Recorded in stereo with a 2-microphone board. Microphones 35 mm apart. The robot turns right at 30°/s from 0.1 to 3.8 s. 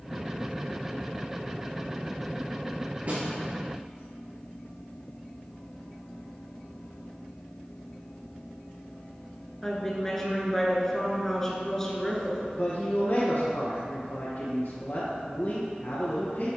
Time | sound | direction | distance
3.1 | a snare drum | 50° right (ahead or behind) | 2.5 m
9.6 | a woman speaking | 15° left (ahead or behind) | 1.3 m
12.6 | a man speaking | 40° left (ahead or behind) | 1.6 m